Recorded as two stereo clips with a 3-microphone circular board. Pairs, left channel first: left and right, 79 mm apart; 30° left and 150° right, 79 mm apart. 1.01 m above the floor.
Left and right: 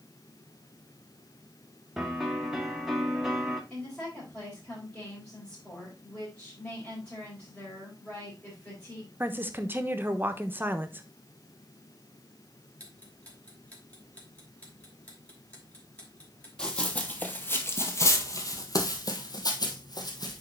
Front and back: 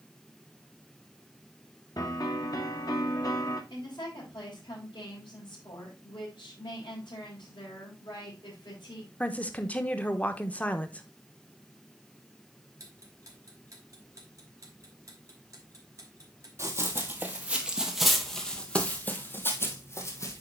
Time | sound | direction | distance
2.0 | a piano | 5° right | 1.2 m
3.7 | a woman speaking | 15° left | 4 m
9.2 | a woman speaking | 35° right | 1.0 m
12.8 | ticking | 160° left | 3 m
16.6 | running footsteps | 165° left | 1.6 m